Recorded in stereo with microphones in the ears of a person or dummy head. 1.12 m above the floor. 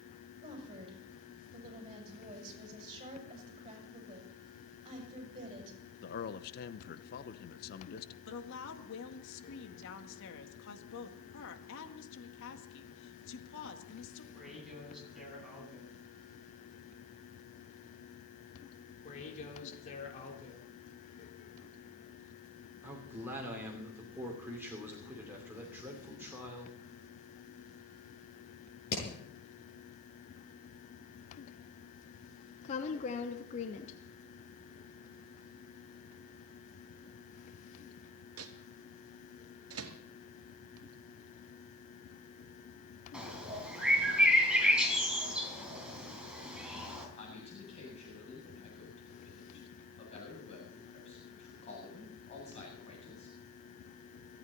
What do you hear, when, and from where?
0.4 s a woman speaking: 30° right (ahead or behind), 6 m
6.0 s a man speaking: 45° left (ahead or behind), 0.7 m
8.3 s a woman speaking: 70° left (ahead or behind), 1.7 m
14.3 s a man speaking: 5° right (ahead or behind), 10 m
19.0 s a man speaking: 40° left (ahead or behind), 3.5 m
22.8 s a man speaking: 10° right (ahead or behind), 2.5 m
28.9 s hammering: 40° left (ahead or behind), 6.5 m
32.6 s a woman speaking: 35° left (ahead or behind), 0.9 m
38.4 s a microwave: 75° right (ahead or behind), 1.2 m
43.1 s a bird: 5° right (ahead or behind), 4 m
47.2 s a man speaking: 40° left (ahead or behind), 8 m